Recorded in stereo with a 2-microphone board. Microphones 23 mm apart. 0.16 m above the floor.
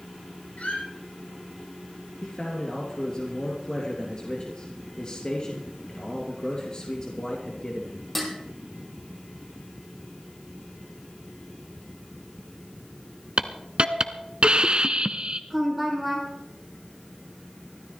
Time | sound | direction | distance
0.6 | a squeak | 80° left | 6.5 m
2.2 | a man speaking | 40° left (ahead or behind) | 3 m
8.2 | dishes clattering | 5° left (ahead or behind) | 3.5 m
13.4 | a hiss | 45° right (ahead or behind) | 0.9 m
15.5 | a woman speaking | centre (ahead or behind) | 7 m